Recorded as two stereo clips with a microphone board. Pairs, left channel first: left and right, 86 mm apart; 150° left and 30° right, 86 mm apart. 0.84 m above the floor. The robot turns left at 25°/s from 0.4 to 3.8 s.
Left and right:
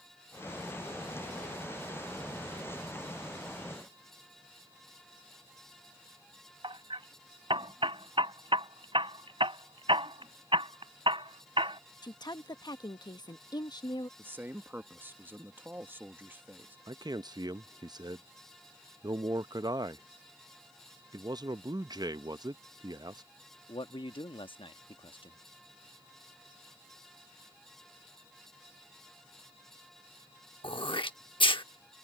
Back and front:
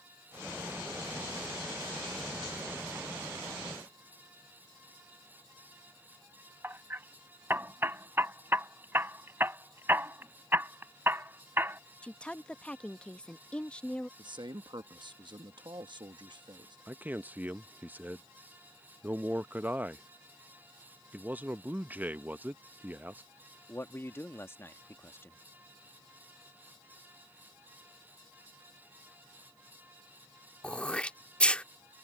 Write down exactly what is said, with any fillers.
She tugged the packing case an inch nearer. The same purpose was in the tall soldier's face. I can't see him, he said. No more could I. It wasn't a blue jay, was it? He asked. What were you doing last night? He questioned.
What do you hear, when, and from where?
6.6 s hammering: 95° right
12.0 s a woman speaking: 75° left
14.2 s a man speaking: 25° right
16.9 s a man speaking: 95° right
23.7 s a man speaking: 90° left
30.6 s throat clearing: 70° left